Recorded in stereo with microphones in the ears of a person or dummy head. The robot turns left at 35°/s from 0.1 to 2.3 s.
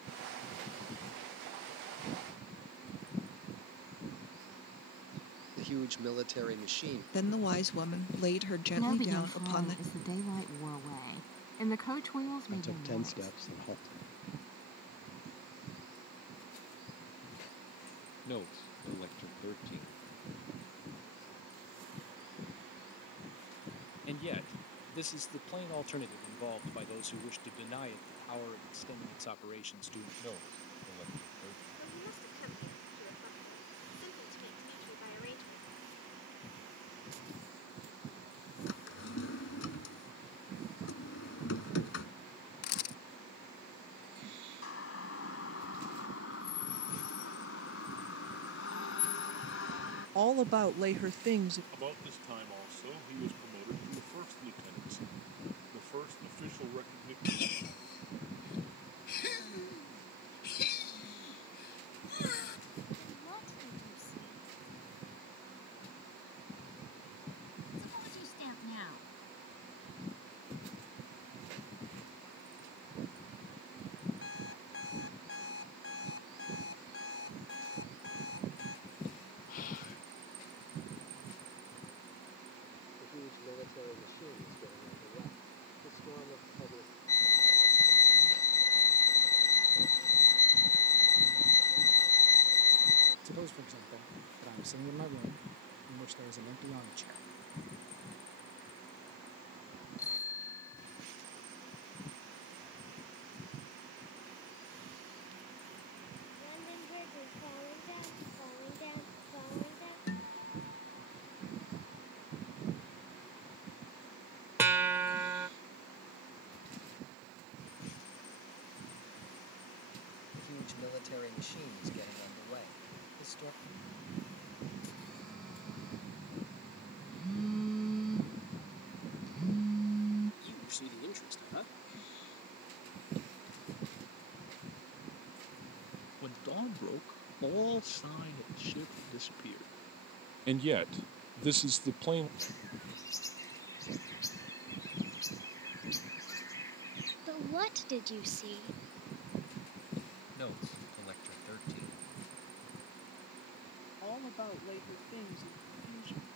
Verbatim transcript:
The huge military machine. Then the wise woman laid her gently down upon the... As the daylight wore away, and the coach wheels I took ten steps and halted. Notes for Lecture thirteen. And yet, this is the plain alternative involved by those who wish to deny it the power of extending its operations to... No, for Lecture thirteen. You must have come here to a purpose. Simply to make speech by arrangement. All about lay her things. About this time also, he was promoted to the first lieutenancy, the first official recognition. What did you see? Suppose you stamp now. Military machine is getting underway. The storm of public... Suppose, for example, that I am sitting in my room in which there is an empty armchair. London Bridge is falling down, falling down, falling down. Military machine is getting underway. The storm... You see the interest, huh? When dawn broke, all sign of the ship disappeared. And yet, this is the plain... But what did you see? Notes for Lecture thirteen. All about later things in confusion.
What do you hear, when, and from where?
5.6 s a man speaking: 80° right
7.1 s a woman speaking: 60° left (ahead or behind)
8.8 s a woman speaking: 20° left (ahead or behind)
12.5 s a man speaking: 50° left (ahead or behind)
18.2 s a man speaking: 55° left (ahead or behind)
24.1 s a man speaking: 40° left (ahead or behind)
30.2 s a man speaking: 10° left (ahead or behind)
31.8 s a woman speaking: 70° left (ahead or behind)
38.7 s a drawer: 70° left (ahead or behind)
42.6 s a camera shutter: 55° left (ahead or behind)
44.6 s a siren: 75° left (ahead or behind); by 50.0 s 70° left (ahead or behind)
50.1 s a woman speaking: 60° right (ahead or behind)
51.7 s a man speaking: 40° right (ahead or behind)
57.2 s a gasp: 60° left (ahead or behind)
63.0 s a woman speaking: 30° left (ahead or behind)
67.8 s a woman speaking: 85° left
74.2 s an alarm clock: 80° left
79.5 s whispering: 50° left (ahead or behind)
83.0 s a man speaking: 20° left (ahead or behind)
87.1 s a violin: 20° left (ahead or behind)
93.2 s a man speaking: 60° right (ahead or behind)
100.0 s a bicycle bell: 20° left (ahead or behind)
106.4 s singing: 30° left (ahead or behind)
110.1 s a guitar: 80° left
114.6 s a guitar: 10° right (ahead or behind)
120.3 s a man speaking: 55° left (ahead or behind)
123.6 s a phone buzzing: 5° left (ahead or behind)
130.4 s a man speaking: 60° left (ahead or behind)
136.2 s a man speaking: 70° left (ahead or behind)
140.5 s a man speaking: 25° right (ahead or behind)
142.4 s a bird: 20° left (ahead or behind)
147.3 s a woman speaking: 50° right (ahead or behind)
150.3 s a man speaking: 60° left (ahead or behind)
154.0 s a woman speaking: 40° left (ahead or behind)